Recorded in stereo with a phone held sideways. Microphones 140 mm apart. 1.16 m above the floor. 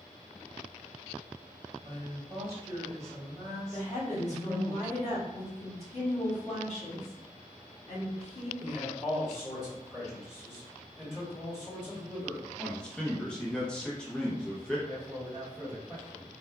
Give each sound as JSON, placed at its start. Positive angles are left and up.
{"t": 1.8, "sound": "a woman speaking", "side_deg": -20, "distance_m": 1.3}
{"t": 3.7, "sound": "a woman speaking", "side_deg": 55, "distance_m": 1.2}
{"t": 8.6, "sound": "a man speaking", "side_deg": -5, "distance_m": 1.8}
{"t": 12.6, "sound": "a man speaking", "side_deg": 5, "distance_m": 0.6}
{"t": 14.9, "sound": "a man speaking", "side_deg": 15, "distance_m": 1.8}